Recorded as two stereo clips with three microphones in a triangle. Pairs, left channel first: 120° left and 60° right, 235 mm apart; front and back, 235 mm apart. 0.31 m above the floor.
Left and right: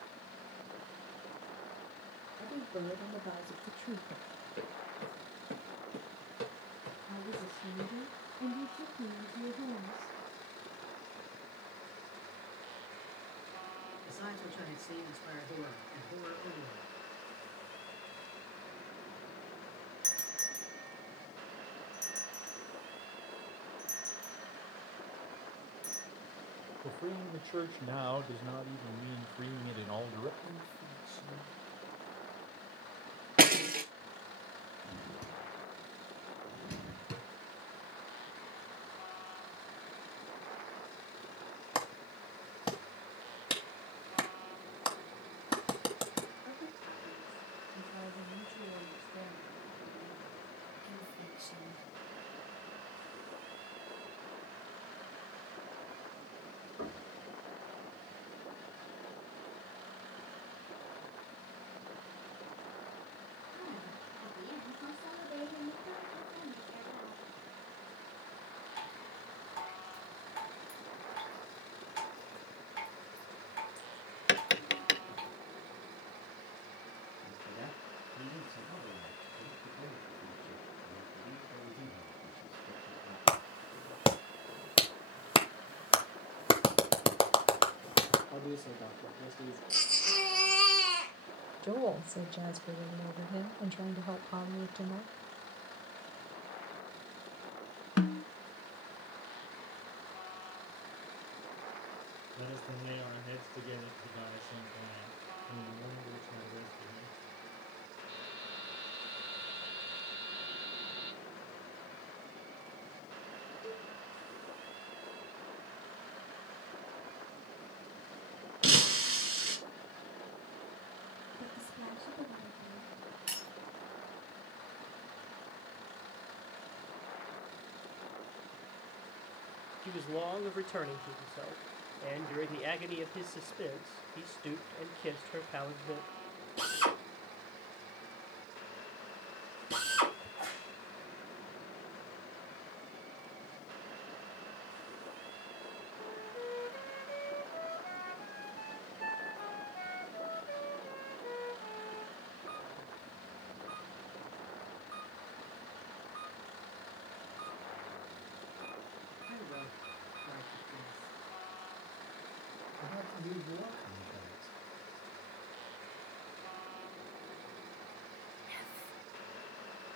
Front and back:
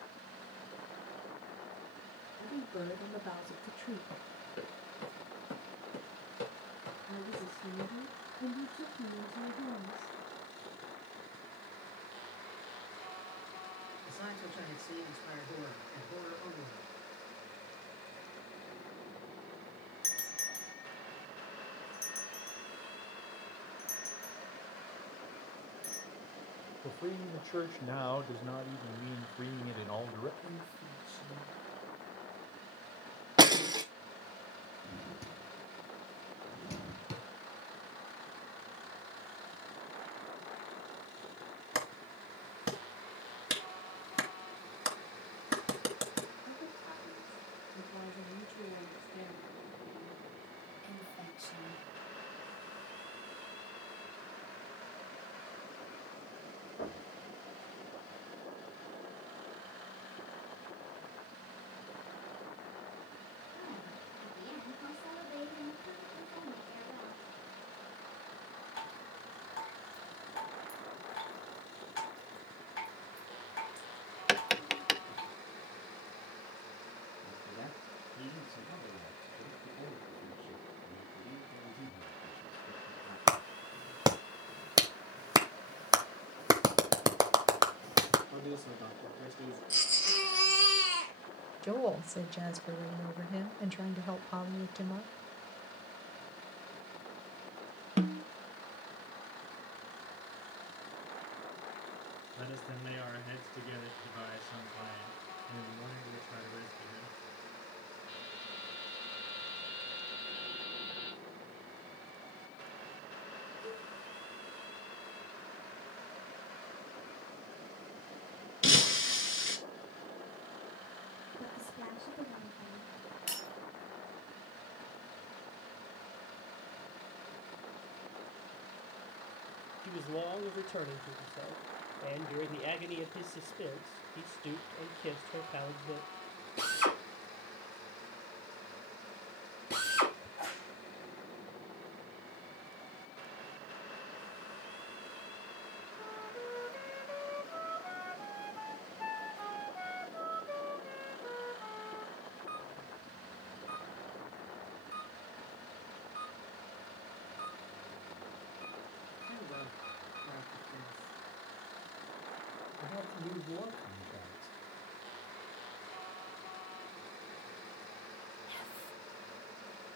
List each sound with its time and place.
2.4 s a woman speaking: 5° left, 4 m; by 4.0 s 10° left, 3 m
4.1 s running footsteps: 15° right, 7.5 m; by 7.9 s 45° right, 9 m
7.1 s a woman speaking: 5° left, 3.5 m
14.1 s a man speaking: 30° right, 5 m
20.0 s a doorbell: 20° right, 4.5 m
26.8 s a man speaking: 40° right, 1.0 m
30.4 s a woman speaking: 15° right, 4.5 m
33.4 s breaking glass: 105° right, 0.7 m
34.8 s a drawer: 65° right, 3 m
41.8 s a clap: 175° right, 1.8 m
46.4 s a woman speaking: 30° right, 8.5 m
50.8 s a woman speaking: 55° right, 3.5 m
56.8 s knocking: 40° right, 7.5 m
63.5 s a woman speaking: 25° right, 6 m
68.8 s dripping: 25° right, 5.5 m
74.3 s tapping: 90° left, 0.5 m
77.2 s a man speaking: 20° right, 8.5 m
83.3 s a clap: 135° left, 1.0 m
88.3 s a man speaking: straight behind, 2.0 m
89.7 s a baby crying: 35° left, 2 m
91.6 s a woman speaking: 90° right, 1.2 m
98.0 s a snare drum: 120° left, 0.7 m
102.4 s a man speaking: straight ahead, 5.5 m
108.1 s a buzzer: 25° right, 3.5 m
113.6 s a cowbell: 85° left, 2.5 m
118.6 s breaking glass: 35° right, 1.0 m
121.4 s a woman speaking: 45° right, 7.5 m
123.3 s breaking glass: 55° right, 4.5 m
129.8 s a man speaking: 35° left, 1.2 m
136.6 s a drill: 45° right, 3 m
140.2 s a crack: 30° right, 7 m
146.0 s a flute: 100° left, 1.4 m
152.5 s a camera shutter: 45° right, 4 m
159.3 s a man speaking: 40° right, 4.5 m
162.8 s a man speaking: 60° right, 2.5 m
168.5 s whispering: 60° right, 1.6 m